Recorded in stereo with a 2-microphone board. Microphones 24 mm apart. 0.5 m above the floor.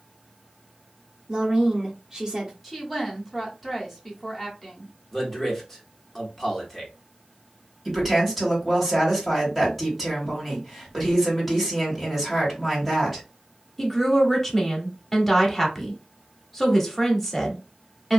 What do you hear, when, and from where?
1.3 s a woman speaking: 30° right (ahead or behind), 0.8 m
2.6 s a woman speaking: 5° right (ahead or behind), 1.1 m
5.1 s a man speaking: 5° right (ahead or behind), 1.3 m
7.8 s a woman speaking: 15° right (ahead or behind), 1.7 m
13.8 s a woman speaking: 5° left (ahead or behind), 1.0 m